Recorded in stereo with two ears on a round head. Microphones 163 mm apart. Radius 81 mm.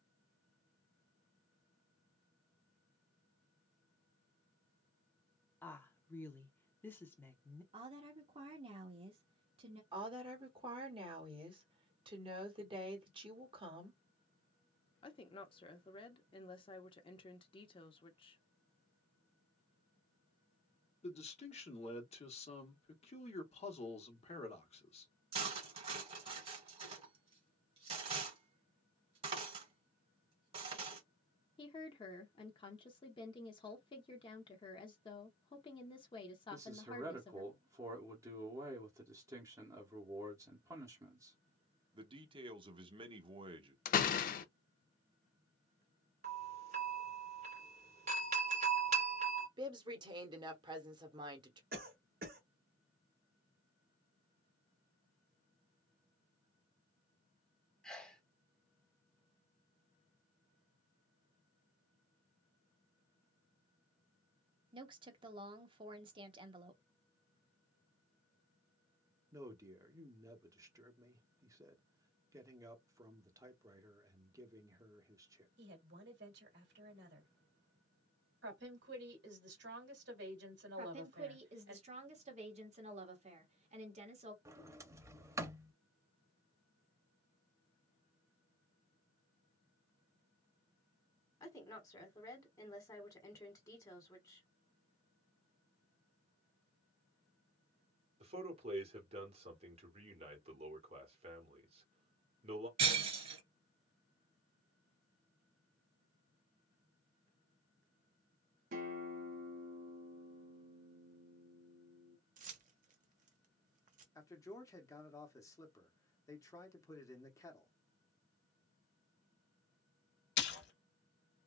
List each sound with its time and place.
5.6 s a woman speaking: 10° left (ahead or behind), 0.7 m
7.7 s a woman speaking: 30° right (ahead or behind), 0.9 m
9.9 s a woman speaking: 30° right (ahead or behind), 1.6 m
15.0 s a woman speaking: 30° left (ahead or behind), 0.8 m
21.0 s a man speaking: 35° left (ahead or behind), 1.2 m
25.3 s cutlery clinking: 30° right (ahead or behind), 1.5 m
31.6 s a woman speaking: 25° left (ahead or behind), 0.7 m
36.5 s a man speaking: 15° right (ahead or behind), 1.0 m
41.9 s a man speaking: 30° right (ahead or behind), 0.7 m
43.9 s a door slam: 50° left (ahead or behind), 0.5 m
46.2 s a doorbell: 40° right (ahead or behind), 2 m
49.6 s a woman speaking: 25° right (ahead or behind), 0.9 m
51.7 s a cough: 55° right (ahead or behind), 2.0 m
57.8 s a sneeze: 5° left (ahead or behind), 1.3 m
64.7 s a woman speaking: 25° right (ahead or behind), 0.8 m
69.3 s a man speaking: 20° right (ahead or behind), 0.8 m
75.6 s a woman speaking: 65° right (ahead or behind), 2 m
78.4 s a woman speaking: 65° right (ahead or behind), 2 m
80.8 s a woman speaking: 40° right (ahead or behind), 1.6 m
84.5 s a sliding door: 15° right (ahead or behind), 0.5 m
91.4 s a woman speaking: 20° left (ahead or behind), 1.7 m
98.2 s a man speaking: 35° right (ahead or behind), 1.5 m
102.8 s breaking glass: 30° right (ahead or behind), 1.4 m
108.7 s a guitar: 50° right (ahead or behind), 1.2 m
112.4 s keys jangling: 45° right (ahead or behind), 1.0 m
114.2 s a man speaking: 20° left (ahead or behind), 0.9 m
120.4 s a splash: 65° left (ahead or behind), 0.8 m